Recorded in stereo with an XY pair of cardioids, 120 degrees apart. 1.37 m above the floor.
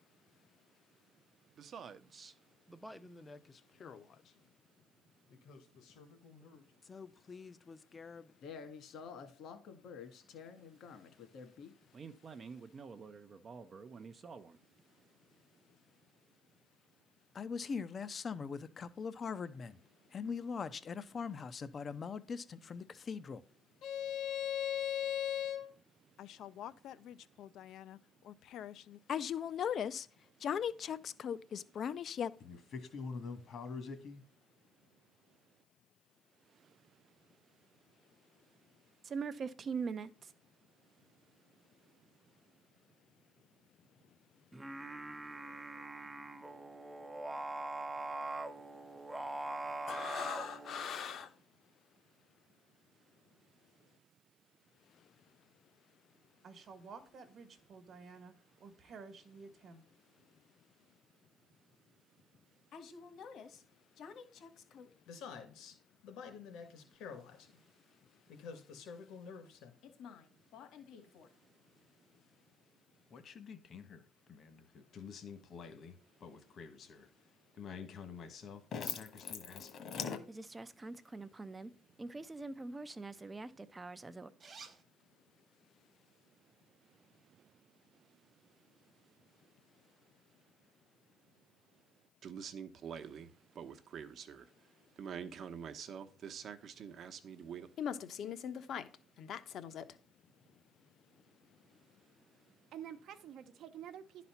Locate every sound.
1.6 s a man speaking: 55° right, 0.9 m; by 6.7 s 65° left, 2 m
6.8 s a woman speaking: 20° left, 0.7 m
8.4 s a man speaking: 60° left, 1.9 m
11.9 s a man speaking: 40° right, 0.6 m
17.4 s a man speaking: 30° left, 0.7 m
23.8 s a violin: 70° left, 1.8 m
26.2 s a woman speaking: 60° left, 0.6 m
29.1 s a woman speaking: 45° left, 0.6 m
32.4 s a man speaking: 55° left, 1.6 m
39.0 s a woman speaking: 45° right, 0.6 m
44.5 s singing: 15° right, 0.6 m
49.9 s breathing: 50° left, 1.1 m
56.4 s a woman speaking: 55° right, 1.4 m
62.7 s a woman speaking: 55° left, 1.7 m
65.1 s a man speaking: 70° left, 2.5 m
69.8 s a woman speaking: 65° left, 2 m
73.1 s a man speaking: 40° left, 1.3 m
74.9 s a man speaking: 45° left, 1.4 m
78.7 s dripping: 50° left, 1.5 m
80.3 s a woman speaking: 20° right, 0.6 m
84.4 s a zipper: 40° right, 1.3 m
92.2 s a man speaking: 55° right, 1.0 m
97.8 s a woman speaking: 50° left, 1.0 m
102.7 s a woman speaking: 65° right, 0.9 m